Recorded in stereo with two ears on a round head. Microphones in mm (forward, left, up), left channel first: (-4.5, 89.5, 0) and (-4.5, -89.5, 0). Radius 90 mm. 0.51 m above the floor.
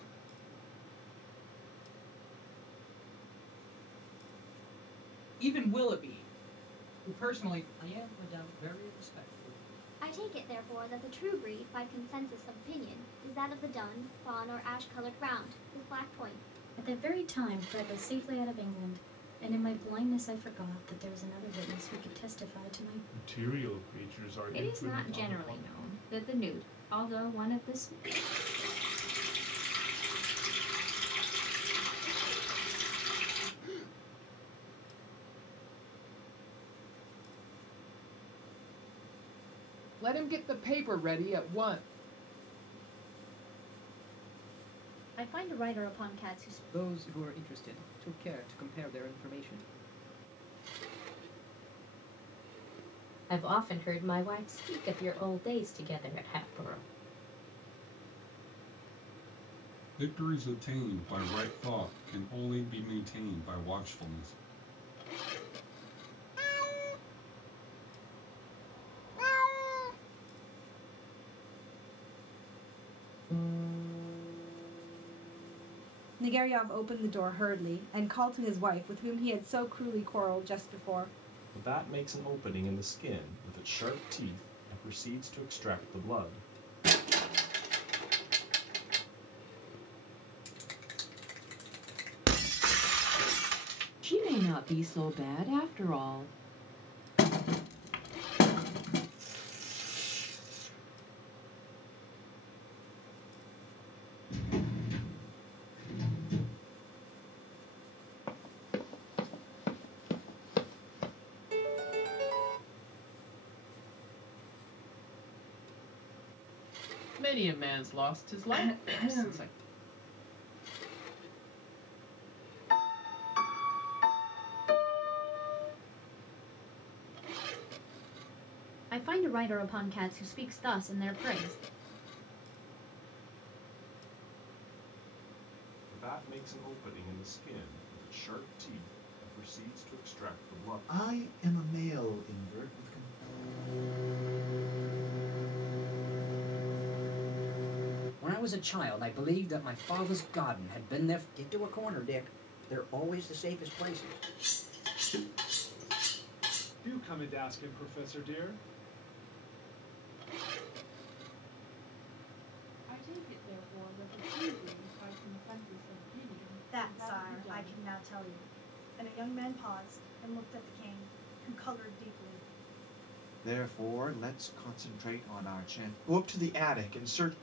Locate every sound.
5.4 s a woman speaking: 35° left (ahead or behind), 1.4 m; by 7.7 s 5° left (ahead or behind), 2.5 m
7.8 s a man speaking: 30° left (ahead or behind), 1.6 m
10.0 s a woman speaking: centre (ahead or behind), 1.5 m
16.8 s a woman speaking: centre (ahead or behind), 2.5 m
23.1 s a man speaking: 35° left (ahead or behind), 2 m
24.5 s a woman speaking: 35° left (ahead or behind), 1.2 m
28.0 s a running tap: 5° left (ahead or behind), 3 m
33.6 s a gasp: 35° left (ahead or behind), 2.5 m
40.0 s a woman speaking: 20° right (ahead or behind), 0.6 m
45.2 s a woman speaking: 20° left (ahead or behind), 1.1 m
46.7 s a man speaking: 5° left (ahead or behind), 0.6 m
53.3 s a woman speaking: 15° left (ahead or behind), 2 m
60.0 s a man speaking: 35° left (ahead or behind), 2.5 m
66.4 s a cat meowing: 25° left (ahead or behind), 0.6 m
73.3 s a guitar: 15° left (ahead or behind), 2.5 m
76.2 s a woman speaking: 30° right (ahead or behind), 0.7 m
81.5 s a man speaking: 25° right (ahead or behind), 1.2 m
86.8 s a rattle: 40° right (ahead or behind), 0.7 m
90.5 s a finger snap: 30° left (ahead or behind), 2 m
92.3 s breaking glass: 65° right (ahead or behind), 0.8 m
94.0 s a woman speaking: 5° right (ahead or behind), 0.8 m
97.2 s a thud: 55° left (ahead or behind), 0.6 m
99.1 s tearing paper: 35° right (ahead or behind), 1.1 m
104.3 s a drawer: 30° left (ahead or behind), 3 m
108.3 s running footsteps: 15° left (ahead or behind), 1.1 m; by 111.2 s 45° left (ahead or behind), 0.9 m
111.5 s a piano: 40° right (ahead or behind), 0.6 m
117.2 s a woman speaking: 10° left (ahead or behind), 2.5 m
118.5 s throat clearing: centre (ahead or behind), 2 m
122.7 s a piano: 65° left (ahead or behind), 0.6 m
128.9 s a woman speaking: 5° right (ahead or behind), 1.0 m
135.9 s a man speaking: 10° left (ahead or behind), 3 m
140.9 s a man speaking: 35° left (ahead or behind), 1.9 m
143.2 s a microwave: 20° left (ahead or behind), 0.5 m
148.2 s a man speaking: 20° left (ahead or behind), 1.1 m
151.4 s a man speaking: 40° left (ahead or behind), 0.9 m
154.2 s cutlery clinking: 35° left (ahead or behind), 2.5 m
156.8 s a man speaking: 30° left (ahead or behind), 1.0 m
162.9 s a woman speaking: 25° right (ahead or behind), 1.4 m
166.7 s a woman speaking: 5° left (ahead or behind), 2.5 m
173.4 s a man speaking: 20° left (ahead or behind), 0.7 m
176.1 s a man speaking: 25° right (ahead or behind), 1.2 m